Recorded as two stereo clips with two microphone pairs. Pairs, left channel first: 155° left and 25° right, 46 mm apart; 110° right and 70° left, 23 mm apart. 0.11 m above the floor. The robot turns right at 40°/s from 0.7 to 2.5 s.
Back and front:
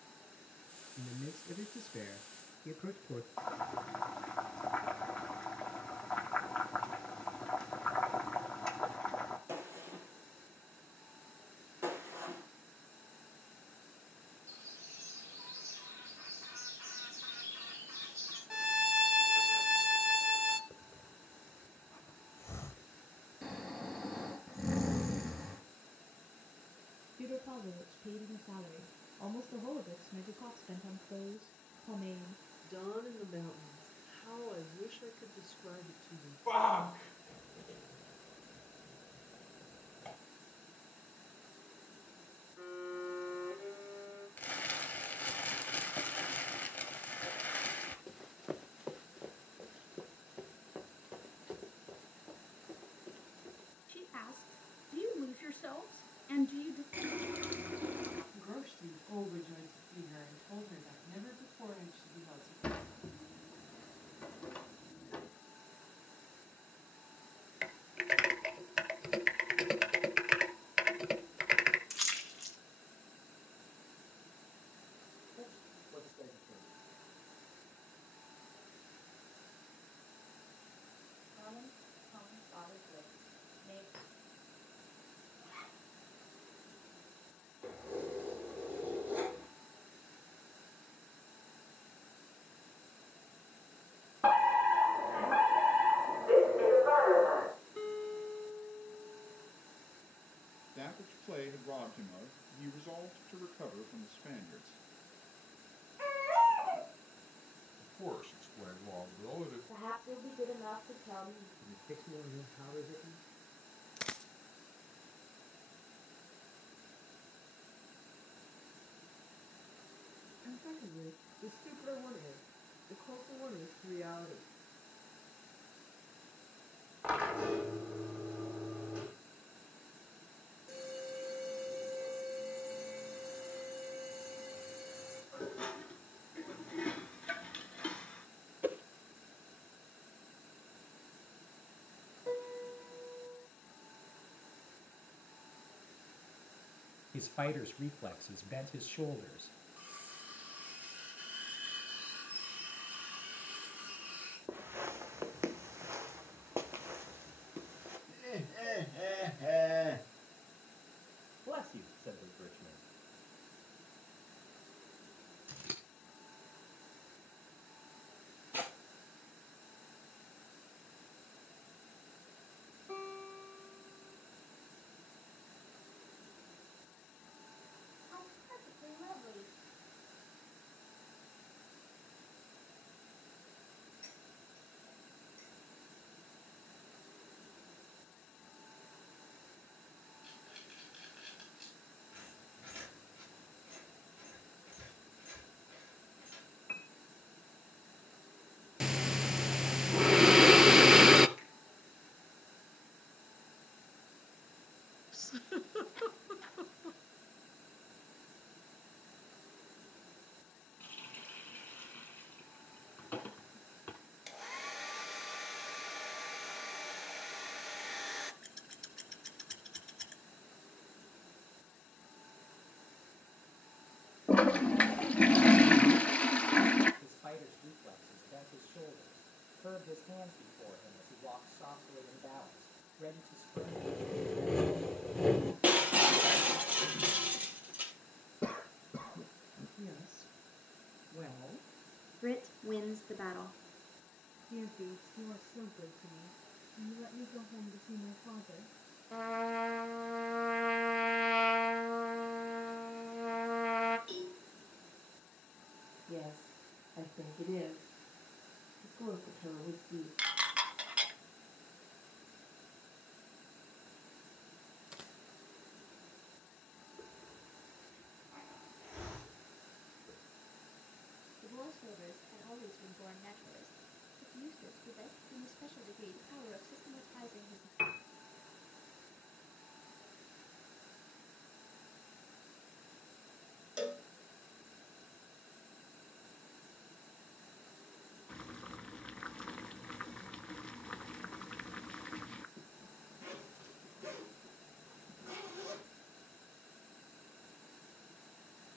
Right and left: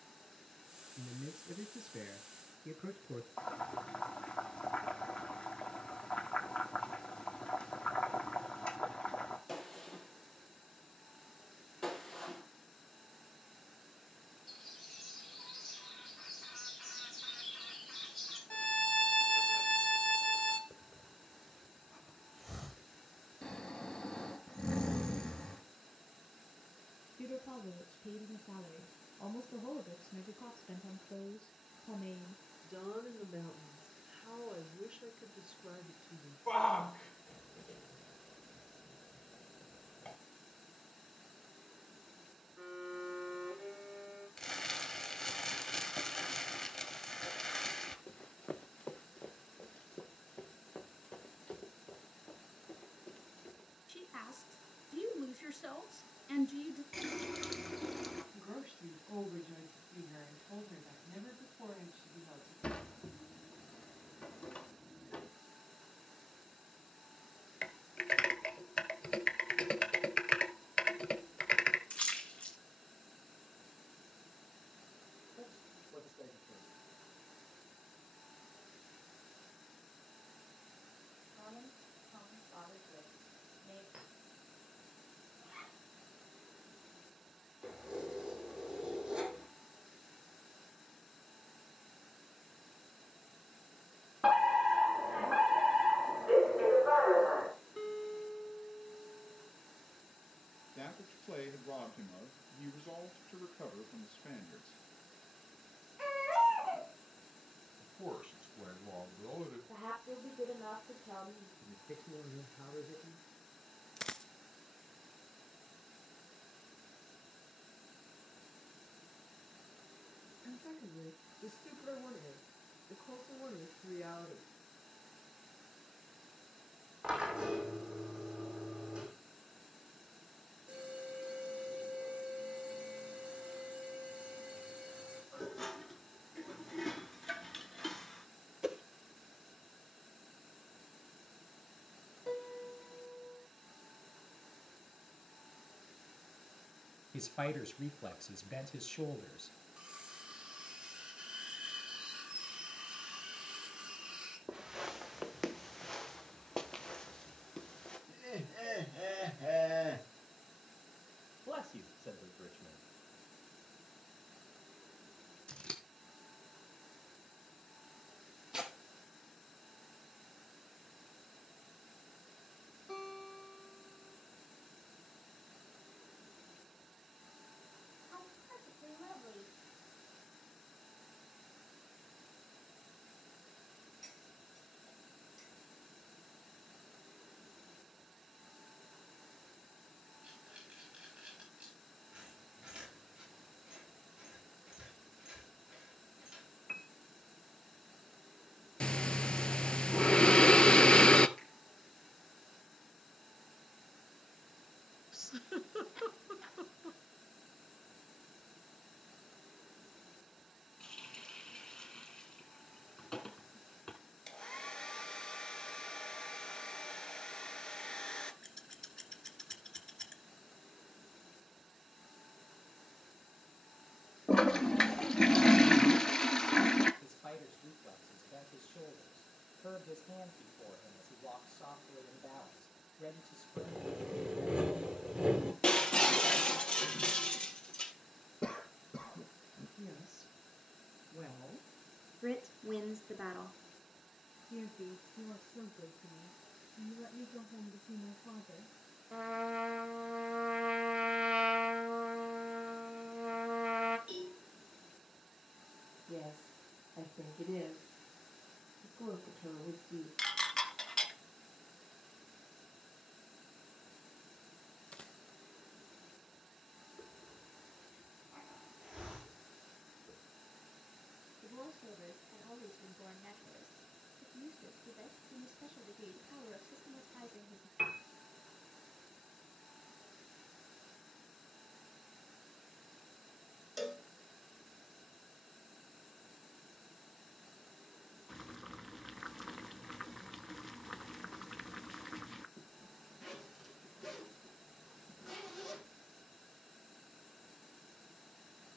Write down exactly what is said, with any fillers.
In the midst of his despair, he approached Porthos. Fyodor Pavlovitch paid him a salary, almost the whole of which Smerdyakov spent on clothes, pomade... Dawn in the mountains. How I wish I could describe it to you. Fuck! She asks, do you lose yourselves? And do you... Grouchy was overjoyed to see her and told her that never before had she beheld such... That's what the state determined. Carmen's tongue sought his lips. Nay... That which play had robbed him of, he resolved to recover from the Spaniards. Of course, explained Long Bill, it is... Perhaps you'll be good enough to tell me... Can you fix me one of them powder hickeys? And secondly, the stupider one is, the closer one is to reality. His fighter's reflexes bent his shoulders. Bless you, said the rich man. How perfectly lovely. His fighter's reflexes bent his shoulders, curved his hands before him as he walked softly and balanced, ready to spring. Yes. Well? Grit wins the battle. Dear Beast, you are so good to me. Will you let me go home to see my father? Yes, I think it is. The scorpitor was deep. The Bolsovers had always been born naturalists, but Eustace possessed in a special degree the power of systematizing his...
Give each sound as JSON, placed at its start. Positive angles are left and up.
{"t": 1.0, "sound": "a man speaking", "azimuth_deg": 50, "distance_m": 1.6}
{"t": 3.4, "sound": "boiling", "azimuth_deg": -135, "distance_m": 1.8}
{"t": 9.5, "sound": "a gunshot", "azimuth_deg": -35, "distance_m": 2.0}
{"t": 14.5, "sound": "a bird", "azimuth_deg": -30, "distance_m": 4.0}
{"t": 18.5, "sound": "a violin", "azimuth_deg": -100, "distance_m": 1.2}
{"t": 20.7, "sound": "a hiss", "azimuth_deg": 165, "distance_m": 0.9}
{"t": 23.4, "sound": "snoring", "azimuth_deg": -115, "distance_m": 2.0}
{"t": 27.2, "sound": "a woman speaking", "azimuth_deg": -85, "distance_m": 1.8}
{"t": 32.6, "sound": "a woman speaking", "azimuth_deg": 55, "distance_m": 1.9}
{"t": 36.5, "sound": "a shout", "azimuth_deg": -135, "distance_m": 2.5}
{"t": 42.6, "sound": "a violin", "azimuth_deg": 10, "distance_m": 6.0}
{"t": 44.4, "sound": "crumpling", "azimuth_deg": -170, "distance_m": 1.6}
{"t": 48.1, "sound": "running footsteps", "azimuth_deg": -115, "distance_m": 0.6}
{"t": 53.9, "sound": "a woman speaking", "azimuth_deg": 145, "distance_m": 1.2}
{"t": 56.9, "sound": "a running tap", "azimuth_deg": -25, "distance_m": 1.3}
{"t": 58.3, "sound": "a woman speaking", "azimuth_deg": 45, "distance_m": 5.0}
{"t": 62.6, "sound": "a sliding door", "azimuth_deg": -140, "distance_m": 1.1}
{"t": 67.6, "sound": "typing on a keyboard", "azimuth_deg": -100, "distance_m": 1.0}
{"t": 71.9, "sound": "a splash", "azimuth_deg": -115, "distance_m": 1.7}
{"t": 75.4, "sound": "a man speaking", "azimuth_deg": 0, "distance_m": 4.5}
{"t": 81.4, "sound": "a woman speaking", "azimuth_deg": 35, "distance_m": 9.0}
{"t": 83.9, "sound": "a clink", "azimuth_deg": 35, "distance_m": 6.5}
{"t": 85.4, "sound": "a zipper", "azimuth_deg": 50, "distance_m": 5.5}
{"t": 87.6, "sound": "keys jangling", "azimuth_deg": 25, "distance_m": 3.5}
{"t": 94.2, "sound": "a fire alarm", "azimuth_deg": 20, "distance_m": 6.5}
{"t": 97.8, "sound": "a guitar", "azimuth_deg": -155, "distance_m": 1.4}
{"t": 100.8, "sound": "a man speaking", "azimuth_deg": -90, "distance_m": 2.5}
{"t": 106.0, "sound": "a baby crying", "azimuth_deg": 10, "distance_m": 4.5}
{"t": 107.8, "sound": "a man speaking", "azimuth_deg": 55, "distance_m": 2.5}
{"t": 109.7, "sound": "a woman speaking", "azimuth_deg": 10, "distance_m": 7.0}
{"t": 111.6, "sound": "a man speaking", "azimuth_deg": -70, "distance_m": 1.5}
{"t": 114.0, "sound": "a dropped coin", "azimuth_deg": -150, "distance_m": 0.5}
{"t": 120.4, "sound": "a woman speaking", "azimuth_deg": -60, "distance_m": 2.0}
{"t": 127.0, "sound": "a drill", "azimuth_deg": 30, "distance_m": 4.5}
{"t": 130.7, "sound": "an alarm", "azimuth_deg": 50, "distance_m": 6.5}
{"t": 135.3, "sound": "dishes clattering", "azimuth_deg": -175, "distance_m": 0.9}
{"t": 138.6, "sound": "a whoosh", "azimuth_deg": 15, "distance_m": 0.6}
{"t": 142.3, "sound": "a piano", "azimuth_deg": -35, "distance_m": 1.1}
{"t": 147.1, "sound": "a man speaking", "azimuth_deg": -165, "distance_m": 1.9}
{"t": 149.8, "sound": "cutlery clinking", "azimuth_deg": 30, "distance_m": 2.0}
{"t": 154.5, "sound": "footsteps", "azimuth_deg": 15, "distance_m": 0.9}
{"t": 158.1, "sound": "laughter", "azimuth_deg": 30, "distance_m": 3.0}
{"t": 161.5, "sound": "a man speaking", "azimuth_deg": -20, "distance_m": 3.0}
{"t": 165.5, "sound": "scissors", "azimuth_deg": -75, "distance_m": 1.4}
{"t": 168.5, "sound": "tearing paper", "azimuth_deg": 15, "distance_m": 2.5}
{"t": 172.9, "sound": "a guitar", "azimuth_deg": -15, "distance_m": 5.0}
{"t": 178.1, "sound": "a woman speaking", "azimuth_deg": -5, "distance_m": 6.5}
{"t": 184.0, "sound": "cutlery clinking", "azimuth_deg": -30, "distance_m": 2.5}
{"t": 190.2, "sound": "breathing", "azimuth_deg": 45, "distance_m": 5.0}
{"t": 192.1, "sound": "a squeak", "azimuth_deg": 20, "distance_m": 8.5}
{"t": 196.7, "sound": "a piano", "azimuth_deg": 180, "distance_m": 0.5}
{"t": 198.8, "sound": "breathing", "azimuth_deg": -100, "distance_m": 0.6}
{"t": 201.4, "sound": "a finger snap", "azimuth_deg": -85, "distance_m": 3.5}
{"t": 205.1, "sound": "a giggle", "azimuth_deg": 95, "distance_m": 0.7}
{"t": 210.8, "sound": "a running tap", "azimuth_deg": -165, "distance_m": 1.9}
{"t": 214.3, "sound": "a hair dryer", "azimuth_deg": -115, "distance_m": 0.8}
{"t": 218.4, "sound": "scissors", "azimuth_deg": -135, "distance_m": 1.6}
{"t": 224.3, "sound": "a toilet flushing", "azimuth_deg": -155, "distance_m": 0.7}
{"t": 227.0, "sound": "a man speaking", "azimuth_deg": -70, "distance_m": 3.5}
{"t": 233.6, "sound": "sawing", "azimuth_deg": 70, "distance_m": 1.2}
{"t": 235.6, "sound": "breaking glass", "azimuth_deg": -75, "distance_m": 1.8}
{"t": 238.4, "sound": "a cough", "azimuth_deg": -155, "distance_m": 2.5}
{"t": 239.8, "sound": "a woman speaking", "azimuth_deg": 20, "distance_m": 1.4}
{"t": 242.2, "sound": "a woman speaking", "azimuth_deg": 95, "distance_m": 1.3}
{"t": 244.5, "sound": "a woman speaking", "azimuth_deg": -80, "distance_m": 2.0}
{"t": 249.1, "sound": "a trumpet", "azimuth_deg": 55, "distance_m": 1.4}
{"t": 254.1, "sound": "a cowbell", "azimuth_deg": 40, "distance_m": 6.0}
{"t": 256.1, "sound": "a woman speaking", "azimuth_deg": 5, "distance_m": 4.5}
{"t": 260.2, "sound": "dishes clattering", "azimuth_deg": -60, "distance_m": 1.1}
{"t": 264.9, "sound": "a dropped coin", "azimuth_deg": -95, "distance_m": 1.3}
{"t": 267.0, "sound": "a hiss", "azimuth_deg": 20, "distance_m": 8.0}
{"t": 271.4, "sound": "a woman speaking", "azimuth_deg": 75, "distance_m": 1.8}
{"t": 277.8, "sound": "a piano", "azimuth_deg": 40, "distance_m": 2.5}
{"t": 283.8, "sound": "a cowbell", "azimuth_deg": -10, "distance_m": 1.1}
{"t": 288.3, "sound": "boiling", "azimuth_deg": 165, "distance_m": 0.7}
{"t": 292.6, "sound": "a zipper", "azimuth_deg": -25, "distance_m": 4.5}